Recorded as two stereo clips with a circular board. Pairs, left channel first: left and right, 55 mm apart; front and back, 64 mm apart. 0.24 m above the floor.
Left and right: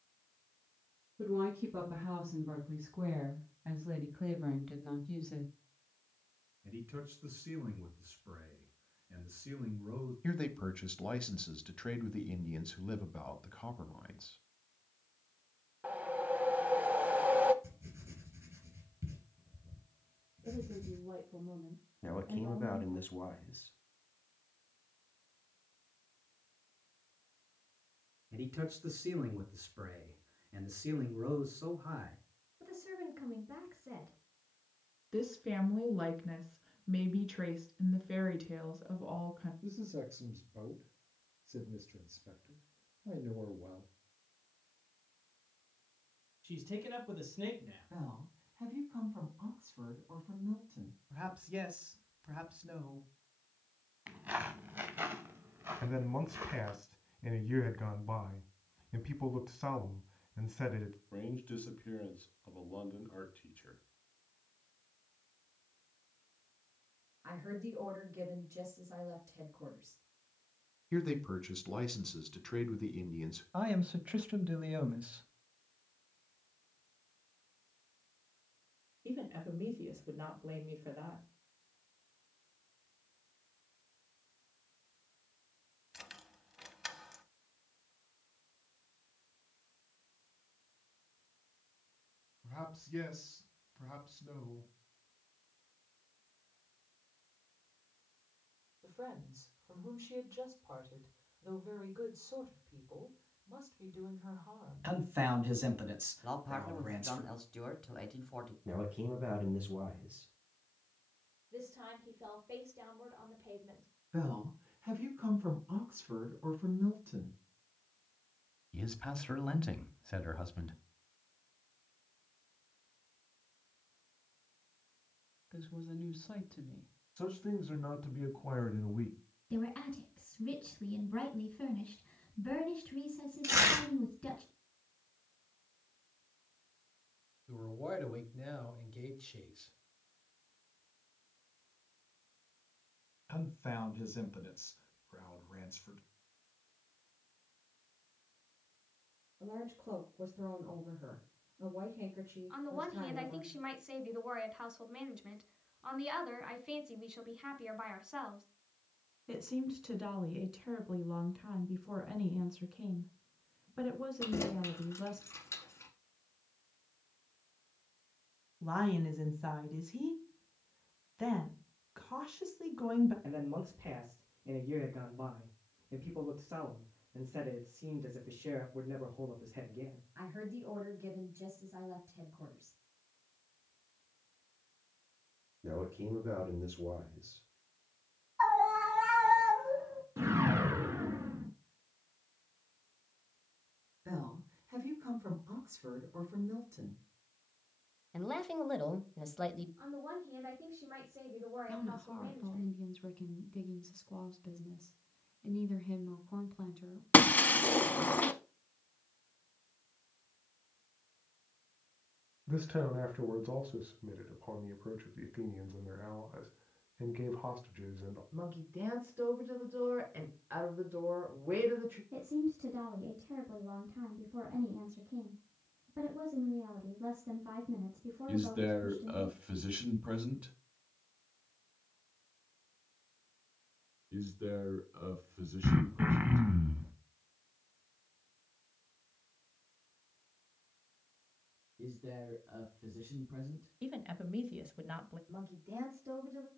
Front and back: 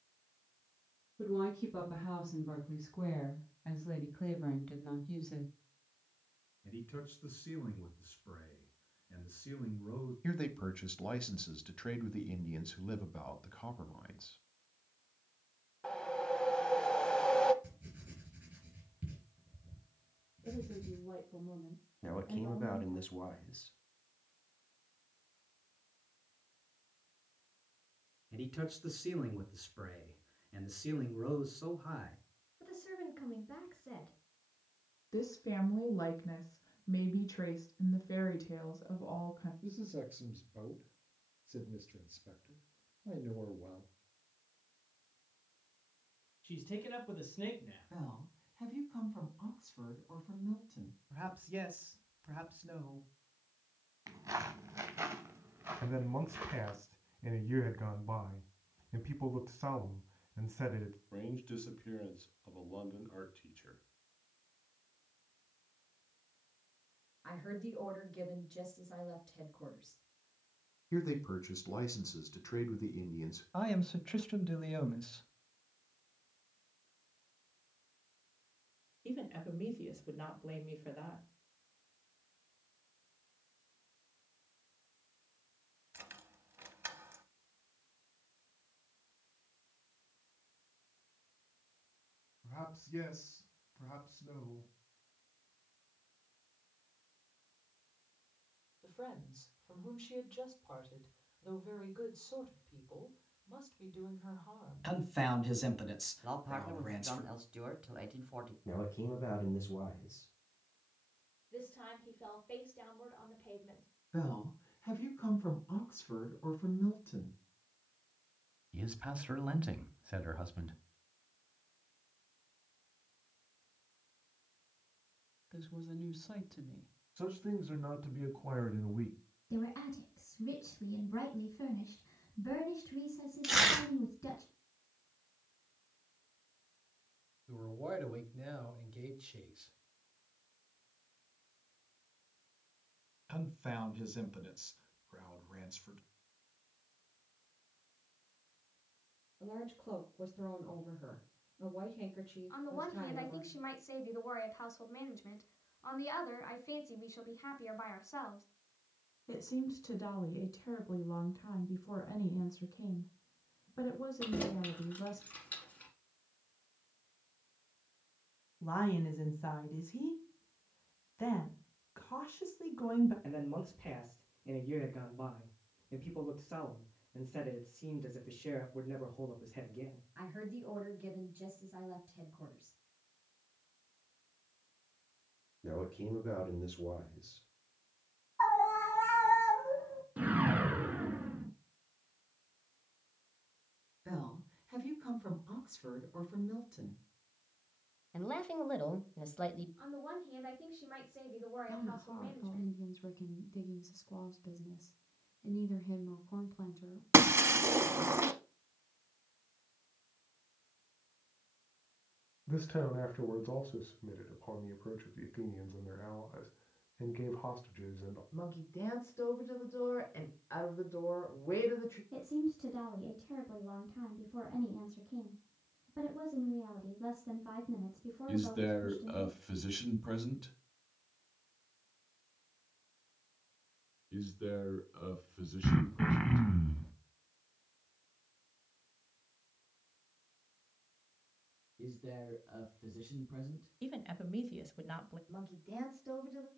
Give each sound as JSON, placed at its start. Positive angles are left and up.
{"t": 1.2, "sound": "a woman speaking", "azimuth_deg": -70, "distance_m": 3.5}
{"t": 6.6, "sound": "a man speaking", "azimuth_deg": -55, "distance_m": 3.5}
{"t": 10.2, "sound": "a man speaking", "azimuth_deg": 55, "distance_m": 1.0}
{"t": 15.8, "sound": "a whoosh", "azimuth_deg": -65, "distance_m": 0.7}
{"t": 17.6, "sound": "writing", "azimuth_deg": -110, "distance_m": 3.5}
{"t": 20.4, "sound": "a woman speaking", "azimuth_deg": -75, "distance_m": 4.5}
{"t": 22.0, "sound": "a man speaking", "azimuth_deg": 60, "distance_m": 1.3}
{"t": 28.3, "sound": "a man speaking", "azimuth_deg": -95, "distance_m": 3.0}
{"t": 32.6, "sound": "a woman speaking", "azimuth_deg": -75, "distance_m": 3.5}
{"t": 35.1, "sound": "a woman speaking", "azimuth_deg": -5, "distance_m": 3.0}
{"t": 39.6, "sound": "a man speaking", "azimuth_deg": -115, "distance_m": 5.0}
{"t": 46.4, "sound": "a man speaking", "azimuth_deg": -60, "distance_m": 4.5}
{"t": 47.9, "sound": "a woman speaking", "azimuth_deg": -90, "distance_m": 1.9}
{"t": 51.1, "sound": "a man speaking", "azimuth_deg": -140, "distance_m": 1.4}
{"t": 54.1, "sound": "footsteps", "azimuth_deg": -150, "distance_m": 1.3}
{"t": 55.8, "sound": "a man speaking", "azimuth_deg": -165, "distance_m": 1.5}
{"t": 61.1, "sound": "a man speaking", "azimuth_deg": 60, "distance_m": 1.6}
{"t": 67.2, "sound": "a woman speaking", "azimuth_deg": -80, "distance_m": 3.5}
{"t": 70.9, "sound": "a man speaking", "azimuth_deg": 10, "distance_m": 1.7}
{"t": 73.5, "sound": "a man speaking", "azimuth_deg": -65, "distance_m": 1.1}
{"t": 79.0, "sound": "a woman speaking", "azimuth_deg": -90, "distance_m": 5.0}
{"t": 85.9, "sound": "keys jangling", "azimuth_deg": -175, "distance_m": 0.7}
{"t": 92.4, "sound": "a man speaking", "azimuth_deg": 0, "distance_m": 2.0}
{"t": 98.8, "sound": "a woman speaking", "azimuth_deg": -80, "distance_m": 6.0}
{"t": 104.8, "sound": "a man speaking", "azimuth_deg": -90, "distance_m": 1.8}
{"t": 106.2, "sound": "a man speaking", "azimuth_deg": 145, "distance_m": 1.3}
{"t": 108.7, "sound": "a man speaking", "azimuth_deg": -35, "distance_m": 2.0}
{"t": 111.5, "sound": "a woman speaking", "azimuth_deg": -70, "distance_m": 4.5}
{"t": 114.1, "sound": "a woman speaking", "azimuth_deg": -50, "distance_m": 3.0}
{"t": 118.7, "sound": "a man speaking", "azimuth_deg": 140, "distance_m": 1.0}
{"t": 125.5, "sound": "a woman speaking", "azimuth_deg": 85, "distance_m": 1.2}
{"t": 127.2, "sound": "a man speaking", "azimuth_deg": 135, "distance_m": 1.6}
{"t": 129.5, "sound": "a woman speaking", "azimuth_deg": 30, "distance_m": 3.5}
{"t": 133.4, "sound": "tearing paper", "azimuth_deg": -95, "distance_m": 1.8}
{"t": 137.5, "sound": "a man speaking", "azimuth_deg": 130, "distance_m": 1.5}
{"t": 143.3, "sound": "a man speaking", "azimuth_deg": 100, "distance_m": 1.9}
{"t": 149.4, "sound": "a woman speaking", "azimuth_deg": -80, "distance_m": 4.0}
{"t": 152.5, "sound": "a woman speaking", "azimuth_deg": -15, "distance_m": 1.7}
{"t": 159.3, "sound": "a woman speaking", "azimuth_deg": -10, "distance_m": 2.5}
{"t": 164.2, "sound": "keys jangling", "azimuth_deg": 65, "distance_m": 1.9}
{"t": 168.6, "sound": "a woman speaking", "azimuth_deg": -15, "distance_m": 1.5}
{"t": 173.2, "sound": "a man speaking", "azimuth_deg": -75, "distance_m": 5.0}
{"t": 180.2, "sound": "a woman speaking", "azimuth_deg": -110, "distance_m": 4.5}
{"t": 185.6, "sound": "a man speaking", "azimuth_deg": -85, "distance_m": 4.5}
{"t": 188.4, "sound": "a scream", "azimuth_deg": -25, "distance_m": 1.7}
{"t": 190.2, "sound": "a whoosh", "azimuth_deg": -115, "distance_m": 0.8}
{"t": 194.1, "sound": "a woman speaking", "azimuth_deg": -105, "distance_m": 3.0}
{"t": 198.1, "sound": "a woman speaking", "azimuth_deg": 20, "distance_m": 0.9}
{"t": 199.8, "sound": "a woman speaking", "azimuth_deg": -100, "distance_m": 3.5}
{"t": 201.7, "sound": "a woman speaking", "azimuth_deg": 15, "distance_m": 1.9}
{"t": 207.1, "sound": "breaking glass", "azimuth_deg": 140, "distance_m": 0.6}
{"t": 212.5, "sound": "a man speaking", "azimuth_deg": -45, "distance_m": 1.2}
{"t": 218.3, "sound": "a woman speaking", "azimuth_deg": -45, "distance_m": 3.5}
{"t": 222.1, "sound": "a woman speaking", "azimuth_deg": -95, "distance_m": 2.5}
{"t": 228.3, "sound": "a man speaking", "azimuth_deg": -100, "distance_m": 1.5}
{"t": 234.1, "sound": "a man speaking", "azimuth_deg": -110, "distance_m": 2.5}
{"t": 235.6, "sound": "throat clearing", "azimuth_deg": -70, "distance_m": 0.8}
{"t": 241.8, "sound": "a man speaking", "azimuth_deg": -110, "distance_m": 1.9}
{"t": 243.8, "sound": "a woman speaking", "azimuth_deg": -100, "distance_m": 0.9}
{"t": 245.3, "sound": "a woman speaking", "azimuth_deg": -95, "distance_m": 3.5}